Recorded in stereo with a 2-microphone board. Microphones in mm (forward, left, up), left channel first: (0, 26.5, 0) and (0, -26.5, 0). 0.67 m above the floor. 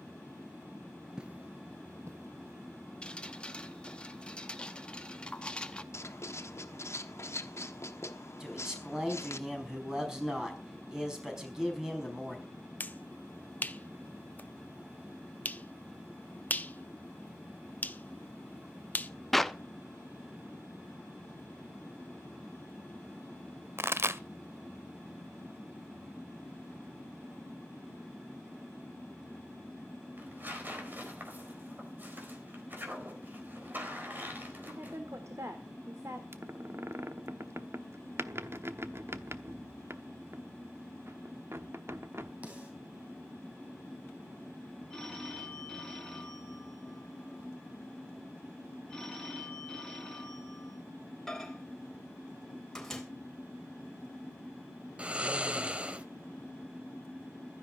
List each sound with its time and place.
1.2 s footsteps: 15° right (ahead or behind), 0.7 m; by 3.4 s 80° right, 3 m
3.0 s dripping: 20° left (ahead or behind), 0.9 m
5.9 s writing: 60° left (ahead or behind), 1.1 m
8.4 s a man speaking: 10° right (ahead or behind), 5 m
12.8 s a finger snap: 30° left (ahead or behind), 0.8 m
19.3 s a clap: 5° left (ahead or behind), 0.7 m
23.8 s a pop: 50° right (ahead or behind), 0.7 m
30.2 s tearing paper: 40° right (ahead or behind), 4 m
34.6 s a woman speaking: 70° right (ahead or behind), 1.9 m
36.3 s a squeak: 55° right (ahead or behind), 0.9 m
42.4 s a snare drum: 25° right (ahead or behind), 4 m
44.9 s a phone ringing: 10° left (ahead or behind), 4.5 m
51.3 s a microwave: 10° left (ahead or behind), 3 m
55.0 s snoring: 25° right (ahead or behind), 1.1 m